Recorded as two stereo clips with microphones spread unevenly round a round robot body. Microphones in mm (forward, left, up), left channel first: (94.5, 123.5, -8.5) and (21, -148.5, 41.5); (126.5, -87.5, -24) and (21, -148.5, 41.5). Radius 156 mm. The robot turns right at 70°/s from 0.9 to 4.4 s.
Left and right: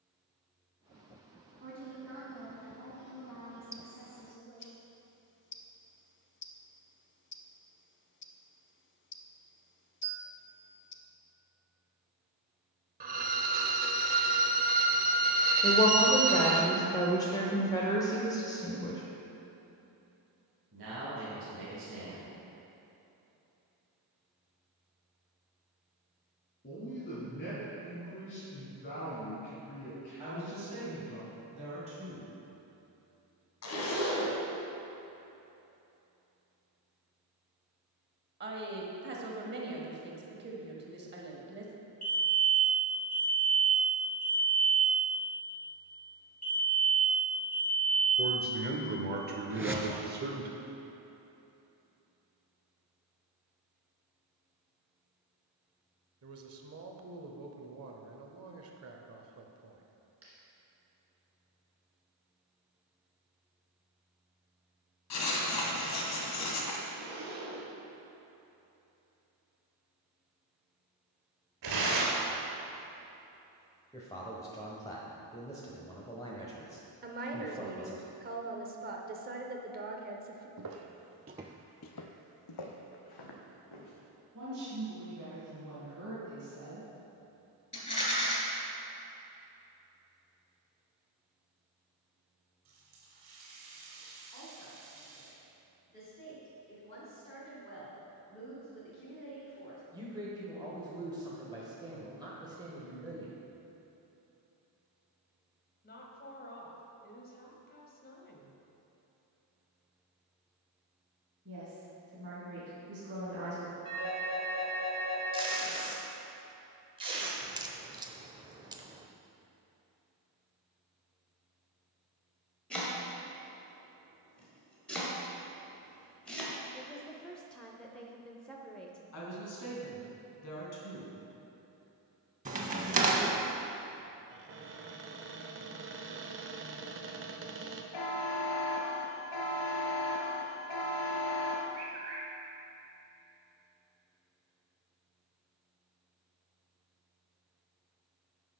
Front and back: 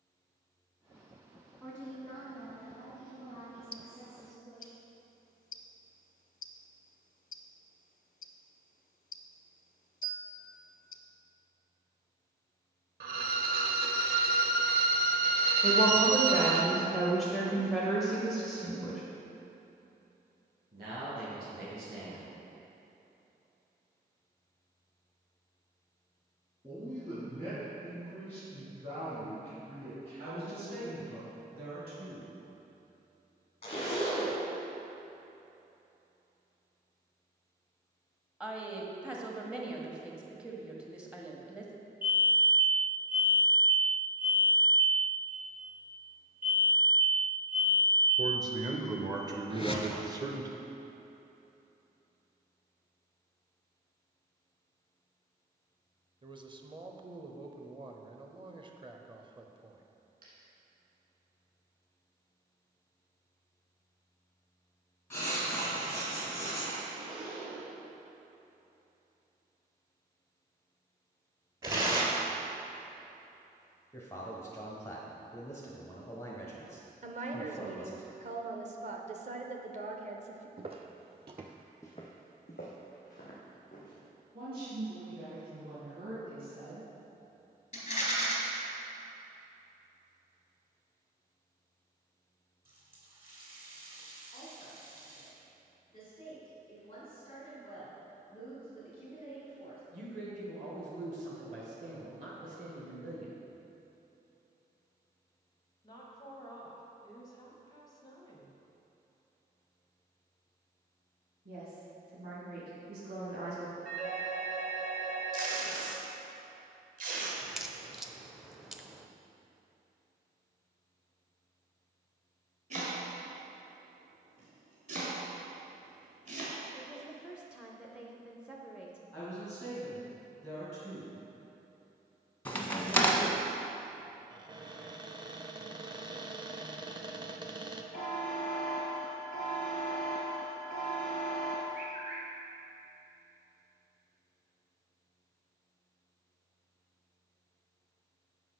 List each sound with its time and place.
1.6 s a woman speaking: 50° right, 3 m; by 4.7 s 145° left, 3 m
3.7 s ticking: 25° right, 0.7 m; by 11.0 s 25° left, 0.7 m
10.0 s a bell: 145° right, 0.5 m
13.0 s a violin: 170° right, 0.5 m
15.6 s a woman speaking: 35° left, 1.1 m
20.7 s a man speaking: 155° right, 3 m
26.6 s a man speaking: 135° left, 2.5 m
30.2 s a woman speaking: straight behind, 2 m
33.6 s a zipper: 50° left, 1.7 m
38.4 s a woman speaking: 50° right, 1.9 m
42.0 s a fire alarm: 110° left, 2.5 m
48.2 s a man speaking: 60° right, 1.0 m
49.5 s a whoosh: 25° right, 1.2 m
56.2 s a man speaking: 80° right, 1.3 m
60.2 s a dropped coin: 170° left, 1.7 m
65.1 s writing: 95° left, 1.5 m
66.9 s a zipper: 150° right, 2 m
71.6 s tearing paper: 95° right, 3 m
73.9 s a man speaking: 10° left, 1.2 m
77.0 s a woman speaking: 140° right, 0.9 m
80.6 s footsteps: 130° right, 1.2 m; by 84.1 s 80° left, 3 m
84.3 s a woman speaking: 150° right, 3 m
87.7 s a rattle: 10° left, 3.5 m
92.7 s a running tap: 95° right, 3 m
94.3 s a woman speaking: 10° left, 3.5 m
99.9 s a man speaking: 175° left, 1.7 m
105.8 s a woman speaking: 35° left, 1.6 m
111.5 s a woman speaking: 165° right, 3 m
113.8 s a phone ringing: 150° left, 1.8 m
115.3 s tape being pulled: straight behind, 1.1 m
117.4 s a crack: 25° right, 0.9 m
122.7 s chopping: 150° left, 1.4 m
126.7 s a woman speaking: 20° left, 0.9 m
129.1 s a woman speaking: 105° left, 2.5 m
132.4 s a crack: 40° right, 1.5 m
134.3 s a cupboard door: 70° right, 1.0 m
137.9 s a buzzer: 70° left, 1.3 m
141.7 s a bird: 135° right, 3 m